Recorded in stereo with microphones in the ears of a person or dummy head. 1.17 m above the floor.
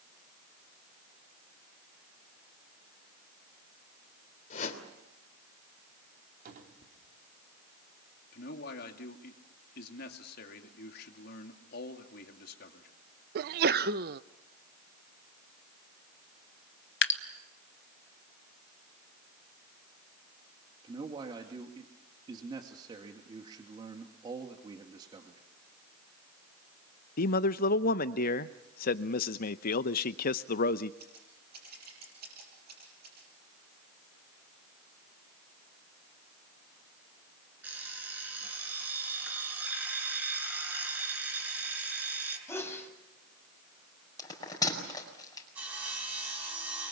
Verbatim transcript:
To know why I do it is necessary that you should learn all that we have discovered. To know why I do it is necessary that you should learn all that we have discovered. Be Mother's little woman, dear, said Missus Mayfield as she kissed the rosy...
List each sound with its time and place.
4.5 s a whoosh: 45° left (ahead or behind), 3 m
6.5 s a cupboard door: 45° right (ahead or behind), 3.5 m
8.3 s a man speaking: 60° left (ahead or behind), 2.5 m
13.3 s a sneeze: 60° right (ahead or behind), 0.5 m
17.0 s dripping: 60° left (ahead or behind), 1.1 m
20.8 s a man speaking: 25° right (ahead or behind), 2 m
27.2 s a man speaking: 55° left (ahead or behind), 0.7 m
31.0 s scissors: 50° right (ahead or behind), 6 m
37.6 s an alarm clock: 15° right (ahead or behind), 5.5 m
42.5 s a sneeze: 10° left (ahead or behind), 7 m
44.2 s a bell: 20° left (ahead or behind), 5.5 m
45.5 s sawing: 10° right (ahead or behind), 7.5 m